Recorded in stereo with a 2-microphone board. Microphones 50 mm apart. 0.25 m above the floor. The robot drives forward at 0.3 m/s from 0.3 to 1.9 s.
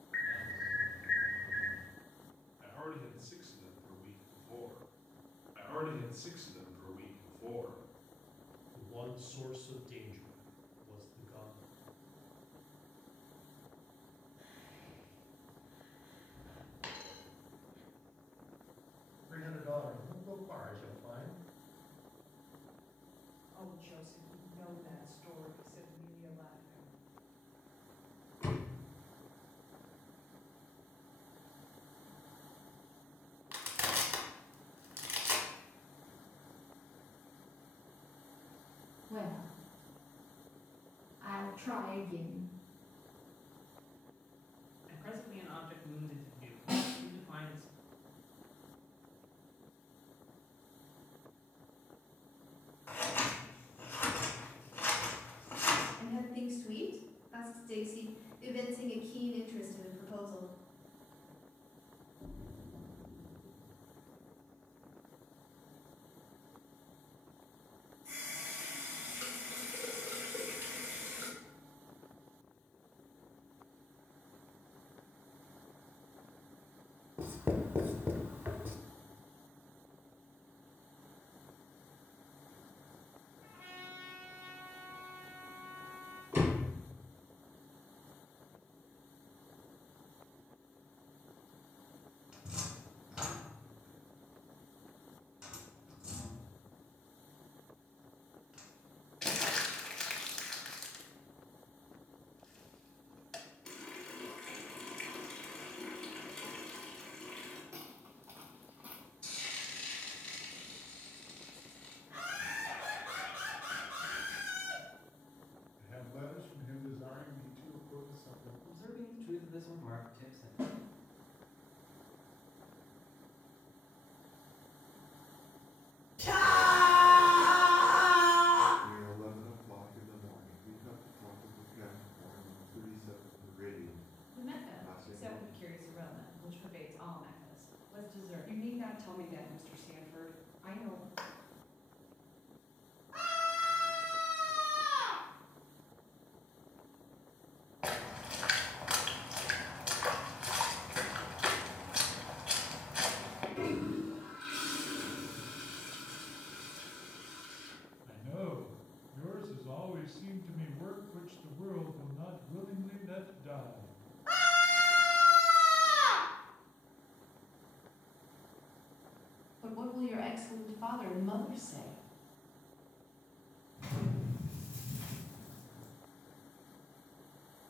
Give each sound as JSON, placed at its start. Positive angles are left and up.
{"t": 0.1, "sound": "an alarm", "side_deg": 5, "distance_m": 0.8}
{"t": 2.6, "sound": "a man speaking", "side_deg": 0, "distance_m": 1.1}
{"t": 5.5, "sound": "a man speaking", "side_deg": -60, "distance_m": 2.5}
{"t": 8.8, "sound": "a man speaking", "side_deg": -20, "distance_m": 1.0}
{"t": 14.4, "sound": "whispering", "side_deg": -30, "distance_m": 1.1}
{"t": 16.8, "sound": "a dropped coin", "side_deg": -40, "distance_m": 0.7}
{"t": 19.3, "sound": "a man speaking", "side_deg": -20, "distance_m": 1.3}
{"t": 23.5, "sound": "a woman speaking", "side_deg": -40, "distance_m": 1.9}
{"t": 28.4, "sound": "a door slam", "side_deg": 55, "distance_m": 1.5}
{"t": 33.5, "sound": "crushing", "side_deg": -50, "distance_m": 0.8}
{"t": 39.1, "sound": "a woman speaking", "side_deg": -60, "distance_m": 2.5}
{"t": 44.9, "sound": "a man speaking", "side_deg": -5, "distance_m": 1.1}
{"t": 46.7, "sound": "a snare drum", "side_deg": -15, "distance_m": 1.6}
{"t": 52.9, "sound": "scissors", "side_deg": 40, "distance_m": 1.1}
{"t": 56.0, "sound": "a woman speaking", "side_deg": 20, "distance_m": 1.6}
{"t": 62.2, "sound": "a splash", "side_deg": -40, "distance_m": 2.5}
{"t": 68.0, "sound": "a running tap", "side_deg": -65, "distance_m": 1.9}
{"t": 77.2, "sound": "writing", "side_deg": -45, "distance_m": 0.5}
{"t": 83.4, "sound": "a trumpet", "side_deg": -40, "distance_m": 2.0}
{"t": 86.3, "sound": "a door slam", "side_deg": -55, "distance_m": 1.9}
{"t": 92.3, "sound": "a cupboard door", "side_deg": -20, "distance_m": 0.9}
{"t": 99.2, "sound": "crumpling", "side_deg": 10, "distance_m": 0.8}
{"t": 103.7, "sound": "a running tap", "side_deg": 10, "distance_m": 1.2}
{"t": 107.7, "sound": "footsteps", "side_deg": -80, "distance_m": 0.8}
{"t": 109.2, "sound": "frying", "side_deg": 20, "distance_m": 1.9}
{"t": 112.1, "sound": "laughter", "side_deg": -35, "distance_m": 2.0}
{"t": 115.8, "sound": "a man speaking", "side_deg": 25, "distance_m": 1.6}
{"t": 118.6, "sound": "a man speaking", "side_deg": 30, "distance_m": 1.6}
{"t": 120.6, "sound": "a snare drum", "side_deg": -60, "distance_m": 2.0}
{"t": 126.2, "sound": "a scream", "side_deg": 25, "distance_m": 1.0}
{"t": 128.8, "sound": "a man speaking", "side_deg": -55, "distance_m": 2.0}
{"t": 134.3, "sound": "a woman speaking", "side_deg": -10, "distance_m": 0.9}
{"t": 138.4, "sound": "a woman speaking", "side_deg": 5, "distance_m": 1.1}
{"t": 141.2, "sound": "a clap", "side_deg": 30, "distance_m": 0.8}
{"t": 143.1, "sound": "a scream", "side_deg": -50, "distance_m": 1.4}
{"t": 147.8, "sound": "a splash", "side_deg": -20, "distance_m": 0.7}
{"t": 153.6, "sound": "a toilet flushing", "side_deg": -5, "distance_m": 1.4}
{"t": 158.1, "sound": "a man speaking", "side_deg": -5, "distance_m": 1.0}
{"t": 164.3, "sound": "a scream", "side_deg": 30, "distance_m": 1.0}
{"t": 169.6, "sound": "a woman speaking", "side_deg": 0, "distance_m": 1.0}
{"t": 173.8, "sound": "an explosion", "side_deg": -50, "distance_m": 1.9}